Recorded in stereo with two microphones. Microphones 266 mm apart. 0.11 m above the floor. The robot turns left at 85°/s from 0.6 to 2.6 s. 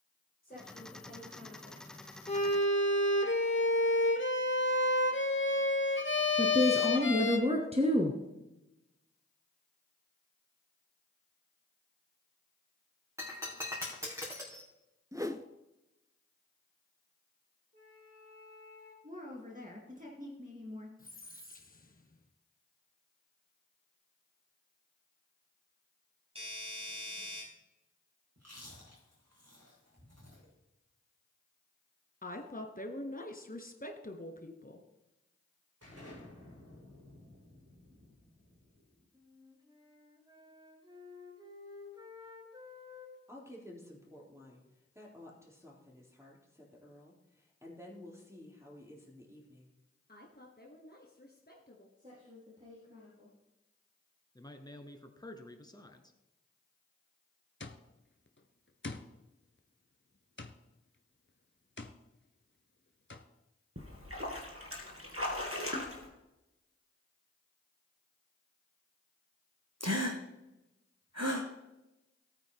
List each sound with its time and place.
0.4 s a woman speaking: 35° left, 6.5 m; by 1.8 s 70° right, 6.5 m
2.3 s a violin: 20° left (ahead or behind), 1.0 m; by 7.4 s 50° left (ahead or behind), 1.0 m
6.4 s a woman speaking: 25° right (ahead or behind), 1.2 m
13.2 s breaking glass: 10° right (ahead or behind), 3.5 m
15.1 s a whoosh: 15° right (ahead or behind), 0.6 m
17.7 s a flute: 30° right (ahead or behind), 4.5 m
19.0 s a woman speaking: 30° right (ahead or behind), 2.0 m
21.0 s a squeak: 35° left (ahead or behind), 1.0 m
26.4 s a doorbell: 25° right (ahead or behind), 6 m
28.4 s chewing: 80° right, 5.5 m
32.2 s a woman speaking: 35° left (ahead or behind), 1.3 m
35.8 s an explosion: 80° right, 7 m
39.1 s a flute: 15° right (ahead or behind), 2 m
43.3 s a woman speaking: 10° right (ahead or behind), 3.5 m
50.1 s a woman speaking: 40° left (ahead or behind), 1.5 m
52.0 s a woman speaking: 30° right (ahead or behind), 4.5 m
54.4 s a man speaking: 15° left (ahead or behind), 1.1 m
57.6 s an alarm clock: 50° left (ahead or behind), 0.8 m
63.8 s a splash: 60° right (ahead or behind), 2.5 m
69.8 s a gasp: 80° right, 1.7 m